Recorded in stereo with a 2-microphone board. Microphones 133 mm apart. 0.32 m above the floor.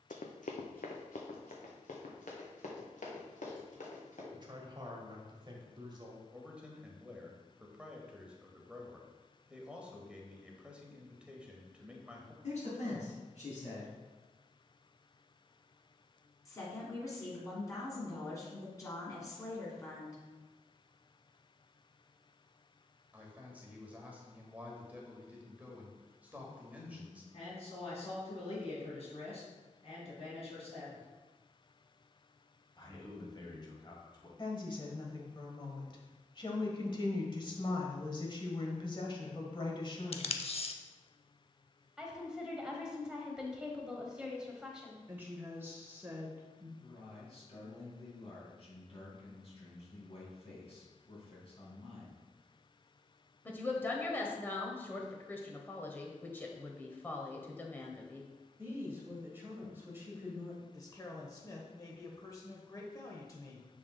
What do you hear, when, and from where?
0.1 s running footsteps: 70° left (ahead or behind), 0.9 m
4.3 s a man speaking: 35° right (ahead or behind), 1.3 m
6.3 s a man speaking: 10° right (ahead or behind), 1.1 m
12.4 s a man speaking: 60° left (ahead or behind), 3 m
16.4 s a woman speaking: 25° left (ahead or behind), 2.5 m
23.1 s a man speaking: 10° right (ahead or behind), 1.4 m
27.3 s a man speaking: 50° left (ahead or behind), 3 m
32.8 s a man speaking: 35° left (ahead or behind), 1.7 m
34.4 s a woman speaking: 35° left (ahead or behind), 1.3 m
40.1 s tape being pulled: 45° left (ahead or behind), 0.5 m
42.0 s a woman speaking: 5° right (ahead or behind), 1.4 m
45.1 s a woman speaking: 15° right (ahead or behind), 0.8 m
46.8 s a man speaking: 45° left (ahead or behind), 2.5 m
53.5 s a woman speaking: 15° left (ahead or behind), 1.1 m
58.6 s a woman speaking: 15° right (ahead or behind), 1.8 m
60.7 s a man speaking: 25° left (ahead or behind), 0.9 m